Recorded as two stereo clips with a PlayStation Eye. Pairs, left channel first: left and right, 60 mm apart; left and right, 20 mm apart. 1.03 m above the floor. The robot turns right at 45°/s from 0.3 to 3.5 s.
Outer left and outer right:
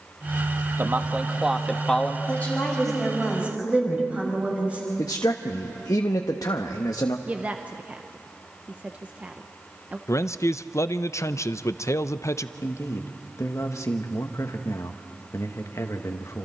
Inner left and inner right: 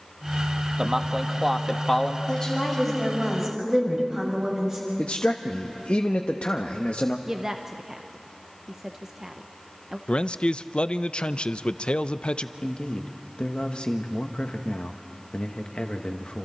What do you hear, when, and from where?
0.8 s a man speaking: 40° right, 1.5 m; by 2.2 s 25° left, 1.5 m
2.3 s a woman speaking: 150° left, 6.5 m; by 4.8 s 155° right, 6.5 m
5.0 s a man speaking: 75° left (ahead or behind), 1.1 m
7.3 s a woman speaking: 25° right (ahead or behind), 0.8 m
10.1 s a man speaking: 55° left (ahead or behind), 0.6 m
12.6 s a man speaking: 55° left (ahead or behind), 1.5 m